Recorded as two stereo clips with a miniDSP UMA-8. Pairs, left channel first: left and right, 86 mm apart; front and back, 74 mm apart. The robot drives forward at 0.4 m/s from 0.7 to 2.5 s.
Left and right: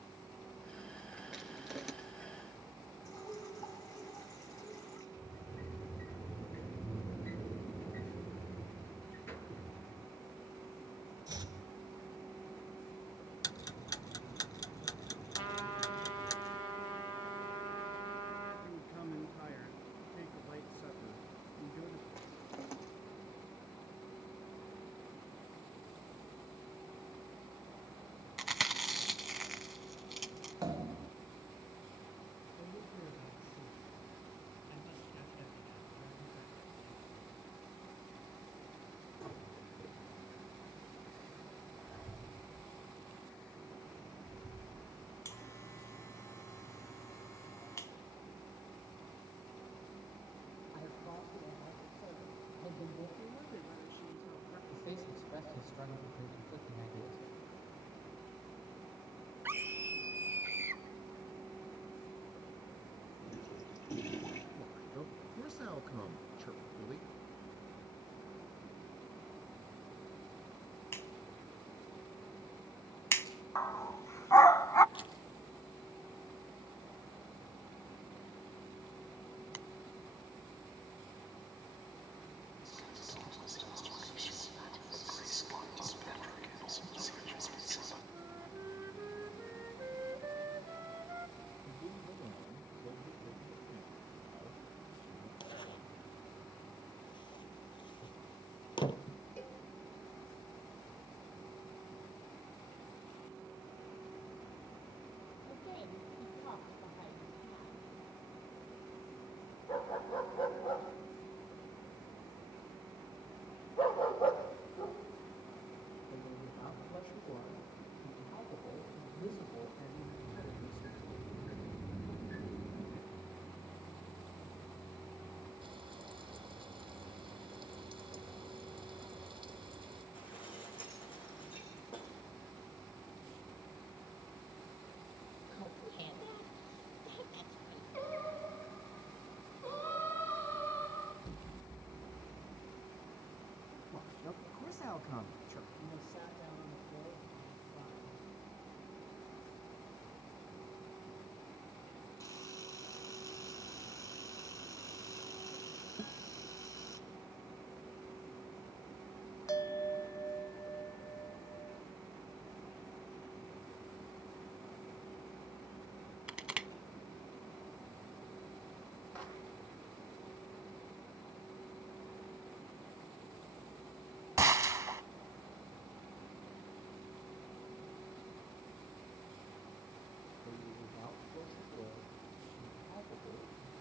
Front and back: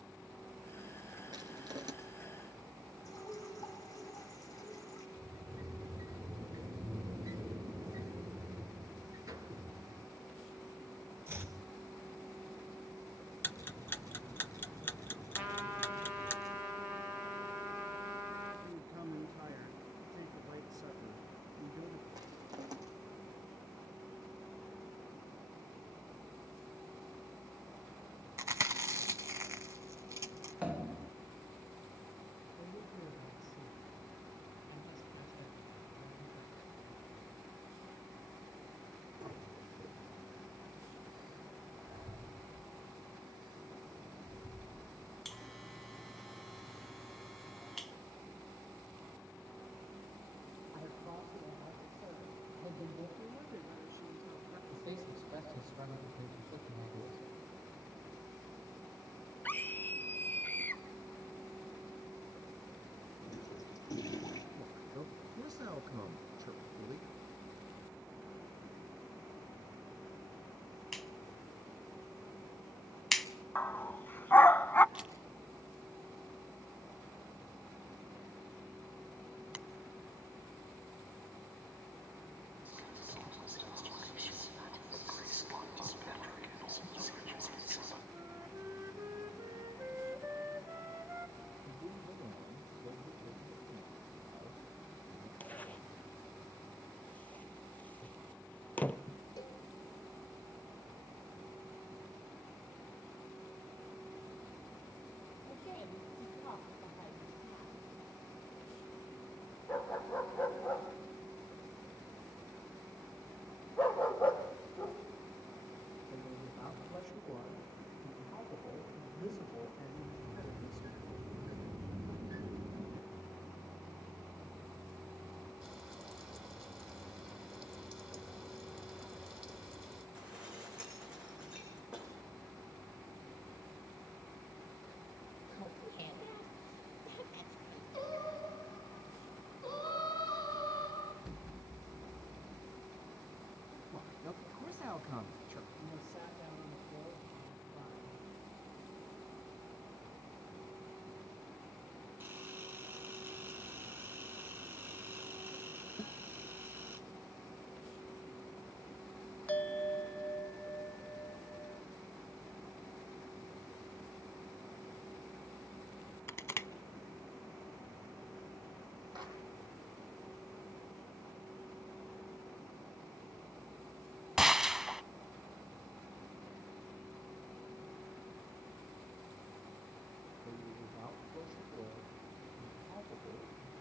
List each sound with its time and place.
1.3 s crushing: 175° right, 3 m
3.0 s dripping: 45° left, 8.5 m
5.2 s a sliding door: 150° left, 4 m
11.3 s chopping: 125° right, 2.5 m
13.4 s ticking: 55° left, 1.6 m
15.3 s a trumpet: 110° left, 8.5 m
18.6 s a man speaking: 155° left, 3 m
22.1 s crushing: 150° left, 7 m
28.4 s chewing: 175° right, 1.6 m
30.6 s a pop: 115° right, 2 m
32.6 s a man speaking: 30° left, 5 m
39.2 s breathing: 170° left, 6 m
45.2 s a buzzer: 85° left, 1.2 m
50.7 s a man speaking: 130° left, 6 m
53.2 s a woman speaking: 145° left, 2.5 m
54.7 s a man speaking: 145° left, 6.5 m
59.4 s a scream: 45° right, 1.7 m
63.2 s a toilet flushing: 40° left, 4 m
64.6 s a man speaking: 175° right, 2 m
70.9 s a clap: 85° left, 1.3 m
73.5 s a dog barking: 50° left, 0.6 m
75.0 s a camera shutter: 105° left, 4.5 m
79.5 s a finger snap: 125° right, 0.9 m
82.7 s whispering: 175° right, 1.7 m
88.1 s a flute: 145° right, 3 m
91.7 s a man speaking: 165° left, 4 m
95.4 s a zipper: 70° left, 0.8 m
99.4 s a cowbell: 25° left, 3 m
105.5 s a woman speaking: 65° left, 6 m
109.7 s a dog barking: 70° left, 6.5 m
116.1 s a man speaking: 90° left, 9.5 m
119.9 s a sliding door: 155° left, 1.8 m
123.1 s a microwave: 135° left, 0.8 m
125.6 s frying: 105° right, 2.5 m
130.2 s dishes clattering: 105° left, 8.5 m
135.5 s laughter: 55° left, 4.5 m
137.9 s singing: 30° left, 4 m
141.2 s an explosion: 100° left, 1.1 m
143.9 s a man speaking: 125° left, 1.5 m
145.8 s a man speaking: 125° left, 7 m
152.2 s a camera shutter: 125° left, 2 m
156.0 s a guitar: 30° left, 1.7 m
159.5 s a bell: 60° left, 0.8 m
166.3 s crushing: 20° right, 0.7 m
169.2 s a clap: 160° left, 7 m
174.4 s a gunshot: 100° right, 0.6 m
180.4 s a man speaking: 100° left, 6.5 m